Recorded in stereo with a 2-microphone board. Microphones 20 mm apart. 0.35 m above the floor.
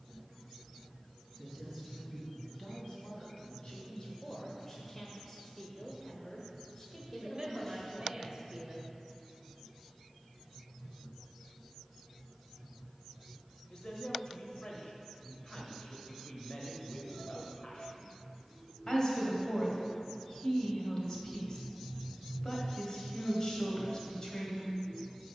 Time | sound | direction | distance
1.4 | a woman speaking | centre (ahead or behind) | 3 m
4.2 | a woman speaking | 20° left (ahead or behind) | 1.1 m
7.2 | a woman speaking | 35° right (ahead or behind) | 1.6 m
13.7 | a man speaking | 45° left (ahead or behind) | 1.6 m
18.9 | a woman speaking | 35° left (ahead or behind) | 2 m